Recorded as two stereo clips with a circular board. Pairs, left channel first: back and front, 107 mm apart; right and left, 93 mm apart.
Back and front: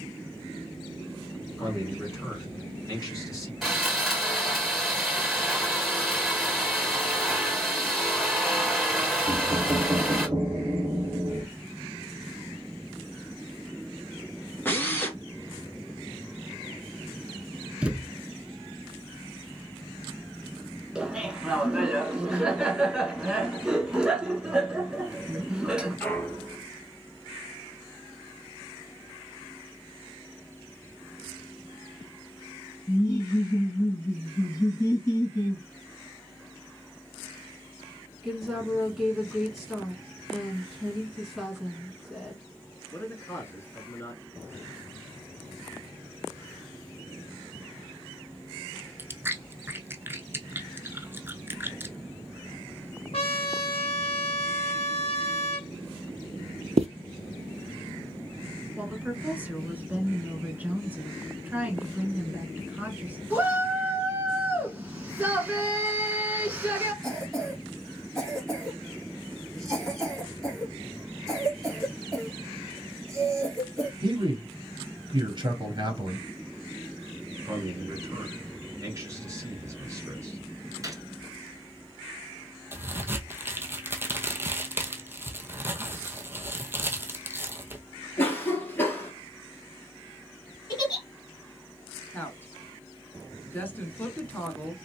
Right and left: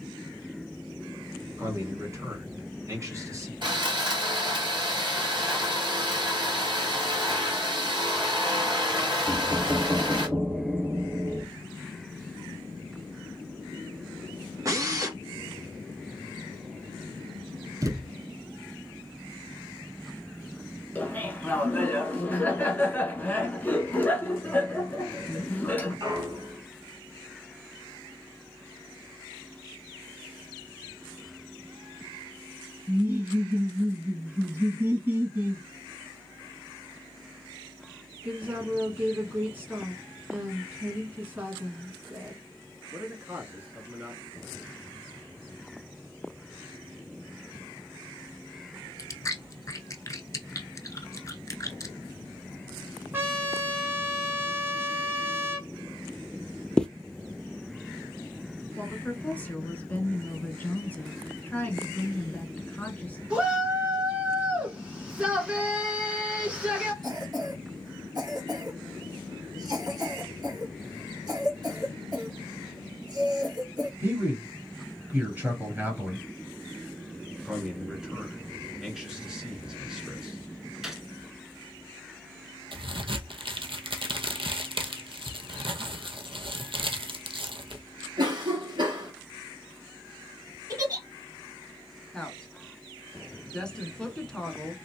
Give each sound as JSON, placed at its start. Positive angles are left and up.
{"t": 1.6, "sound": "a man speaking", "azimuth_deg": 130, "distance_m": 2.5}
{"t": 3.6, "sound": "sawing", "azimuth_deg": 90, "distance_m": 2.5}
{"t": 9.3, "sound": "knocking", "azimuth_deg": 40, "distance_m": 0.8}
{"t": 14.7, "sound": "a drill", "azimuth_deg": 115, "distance_m": 1.4}
{"t": 17.8, "sound": "a thud", "azimuth_deg": 70, "distance_m": 0.5}
{"t": 20.9, "sound": "laughter", "azimuth_deg": -70, "distance_m": 1.2}
{"t": 26.0, "sound": "a clunk", "azimuth_deg": 110, "distance_m": 1.3}
{"t": 32.9, "sound": "laughter", "azimuth_deg": 145, "distance_m": 2.5}
{"t": 38.2, "sound": "a woman speaking", "azimuth_deg": 85, "distance_m": 1.5}
{"t": 42.9, "sound": "a man speaking", "azimuth_deg": 140, "distance_m": 1.4}
{"t": 49.0, "sound": "chewing", "azimuth_deg": -60, "distance_m": 0.5}
{"t": 53.1, "sound": "a trumpet", "azimuth_deg": 155, "distance_m": 1.1}
{"t": 56.8, "sound": "a zipper", "azimuth_deg": -10, "distance_m": 0.5}
{"t": 58.8, "sound": "a woman speaking", "azimuth_deg": -50, "distance_m": 1.1}
{"t": 63.3, "sound": "a shout", "azimuth_deg": 40, "distance_m": 1.6}
{"t": 67.0, "sound": "a cough", "azimuth_deg": 95, "distance_m": 2.5}
{"t": 74.0, "sound": "a man speaking", "azimuth_deg": 25, "distance_m": 1.6}
{"t": 77.4, "sound": "a man speaking", "azimuth_deg": 15, "distance_m": 1.8}
{"t": 80.8, "sound": "a gunshot", "azimuth_deg": 10, "distance_m": 0.9}
{"t": 82.7, "sound": "a crack", "azimuth_deg": 70, "distance_m": 0.7}
{"t": 88.2, "sound": "a cough", "azimuth_deg": 110, "distance_m": 2.0}
{"t": 90.7, "sound": "a giggle", "azimuth_deg": 135, "distance_m": 2.5}
{"t": 92.1, "sound": "a woman speaking", "azimuth_deg": -155, "distance_m": 1.0}